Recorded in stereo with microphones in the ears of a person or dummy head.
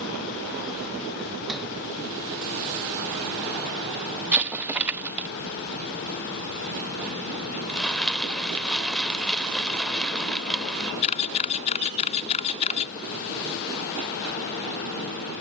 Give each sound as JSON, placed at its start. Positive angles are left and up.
{"t": 1.5, "sound": "a sliding door", "side_deg": -5}
{"t": 4.3, "sound": "an explosion", "side_deg": -15}
{"t": 7.7, "sound": "crumpling", "side_deg": 10}
{"t": 11.0, "sound": "a camera shutter", "side_deg": 30}